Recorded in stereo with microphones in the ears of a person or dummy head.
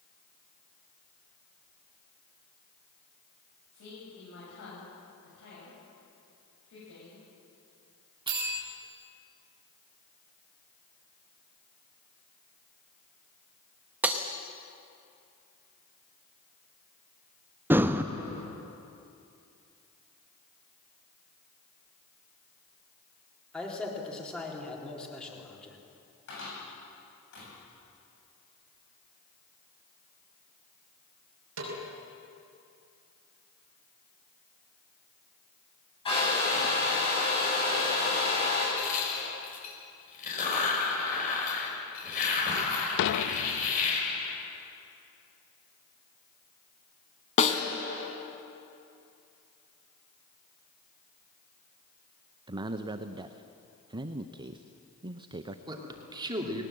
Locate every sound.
3.7 s a woman speaking: 85° left, 8 m
8.3 s a bell: 30° right (ahead or behind), 3.5 m
14.0 s breaking glass: 10° right (ahead or behind), 0.9 m
17.7 s breathing: 10° right (ahead or behind), 0.6 m
23.5 s a man speaking: 10° left (ahead or behind), 4 m
26.3 s a cupboard door: 60° left (ahead or behind), 8.5 m
31.6 s a snare drum: 75° right (ahead or behind), 4.5 m
36.0 s a hair dryer: 25° left (ahead or behind), 9 m
38.8 s a crack: 50° left (ahead or behind), 6.5 m
43.0 s dishes clattering: 70° left (ahead or behind), 0.8 m
47.4 s a snare drum: 40° left (ahead or behind), 2 m
52.5 s a man speaking: 25° right (ahead or behind), 0.6 m
55.7 s a man speaking: 20° right (ahead or behind), 2.5 m